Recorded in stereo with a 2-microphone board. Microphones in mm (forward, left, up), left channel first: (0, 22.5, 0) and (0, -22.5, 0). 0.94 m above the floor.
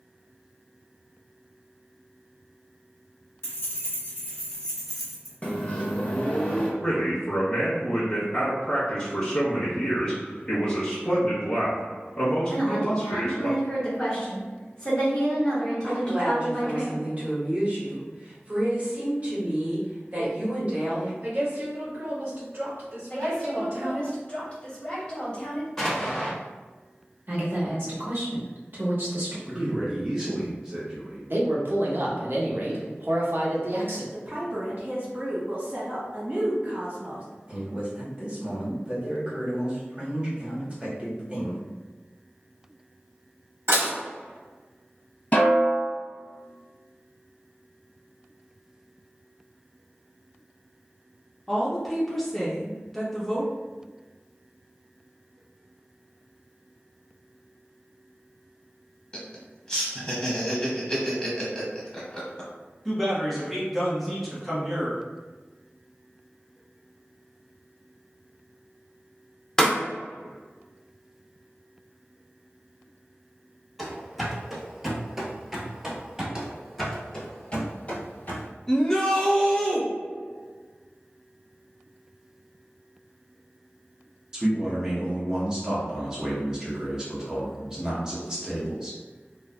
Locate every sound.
3.4 s keys jangling: 65° left (ahead or behind), 0.9 m; by 5.4 s 5° right (ahead or behind), 1.0 m
5.4 s a microwave: 25° left (ahead or behind), 0.6 m
6.8 s a man speaking: 30° left (ahead or behind), 0.8 m
12.5 s a woman speaking: 25° left (ahead or behind), 1.2 m
15.8 s a woman speaking: 30° right (ahead or behind), 1.3 m
21.2 s a woman speaking: 50° right (ahead or behind), 0.9 m
23.1 s a woman speaking: 30° left (ahead or behind), 1.3 m
25.8 s an explosion: 10° left (ahead or behind), 0.9 m
27.3 s a woman speaking: 55° right (ahead or behind), 0.9 m
29.5 s a man speaking: 15° right (ahead or behind), 0.7 m
31.3 s a man speaking: 55° right (ahead or behind), 0.7 m
34.1 s a woman speaking: 35° right (ahead or behind), 1.6 m
37.5 s a man speaking: 25° right (ahead or behind), 1.2 m
43.7 s dishes clattering: 65° right (ahead or behind), 1.0 m
45.3 s a snare drum: 40° left (ahead or behind), 1.6 m
51.5 s a woman speaking: centre (ahead or behind), 0.6 m
59.1 s laughter: 20° left (ahead or behind), 0.7 m
62.9 s a man speaking: centre (ahead or behind), 0.9 m
69.6 s a pop: 15° left (ahead or behind), 0.5 m
73.8 s running footsteps: centre (ahead or behind), 1.3 m; by 76.2 s 10° right (ahead or behind), 1.1 m
76.3 s running footsteps: 15° right (ahead or behind), 0.9 m; by 78.5 s 45° left (ahead or behind), 1.4 m
78.7 s a shout: 15° left (ahead or behind), 0.7 m
84.3 s a man speaking: 15° right (ahead or behind), 1.1 m